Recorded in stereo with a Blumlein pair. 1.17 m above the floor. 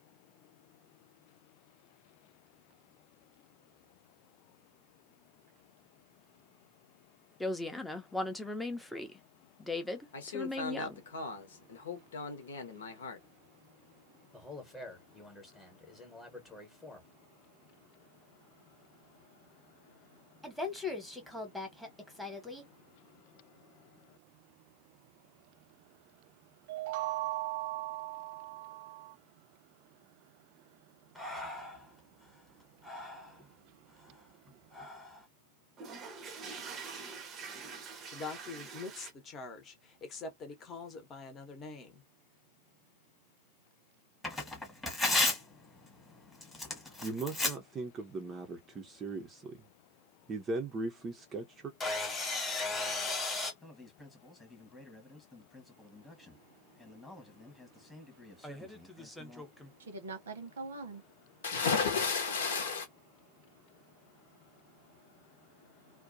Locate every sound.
7.4 s a woman speaking: 5° left, 0.6 m
10.1 s a man speaking: 65° left, 0.9 m
14.3 s a man speaking: 10° left, 1.0 m
20.4 s a woman speaking: straight ahead, 1.1 m
26.7 s a chime: 50° right, 0.5 m
31.1 s breathing: straight ahead, 1.1 m
35.8 s a toilet flushing: 25° right, 0.6 m
38.1 s a woman speaking: 25° left, 0.9 m
44.2 s tearing paper: 10° left, 1.2 m
47.0 s a man speaking: 25° right, 0.5 m
51.8 s sawing: 20° left, 1.1 m
53.6 s a man speaking: 10° left, 1.2 m
58.4 s a man speaking: straight ahead, 0.9 m
59.8 s a woman speaking: 65° right, 0.8 m
61.4 s a splash: 65° left, 0.9 m